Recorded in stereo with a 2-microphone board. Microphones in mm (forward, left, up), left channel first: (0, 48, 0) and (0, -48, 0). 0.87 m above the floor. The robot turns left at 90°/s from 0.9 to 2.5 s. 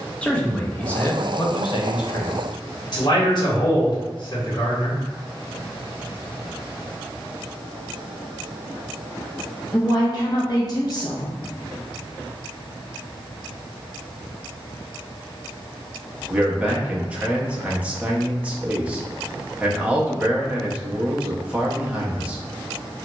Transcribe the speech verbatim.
"Certainly," he said, "what you say is true." "It's lighter to hold," said the gardener. "Why cannot they do so?" We are back in trans-Einsteinian space, and Aldebaran and his worlds are far behind us.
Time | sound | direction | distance
0.2 | a man speaking | 165° left | 0.6 m
2.9 | a man speaking | 50° left (ahead or behind) | 1.1 m
9.7 | a woman speaking | 45° left (ahead or behind) | 0.7 m
16.3 | a man speaking | 15° right (ahead or behind) | 0.7 m